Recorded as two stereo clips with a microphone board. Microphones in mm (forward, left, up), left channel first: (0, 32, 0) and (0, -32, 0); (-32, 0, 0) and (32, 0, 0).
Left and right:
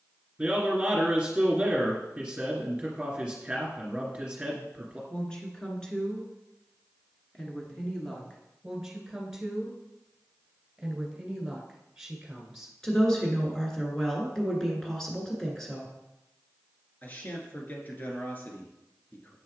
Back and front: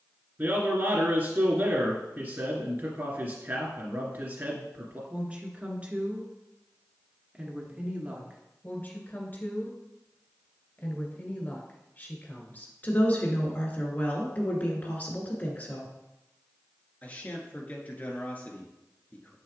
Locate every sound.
0.4 s a man speaking: 30° right, 2 m
5.1 s a woman speaking: 30° left, 1.3 m
8.6 s a woman speaking: 165° right, 1.4 m
12.8 s a woman speaking: 160° left, 1.8 m
17.0 s a man speaking: 135° left, 1.5 m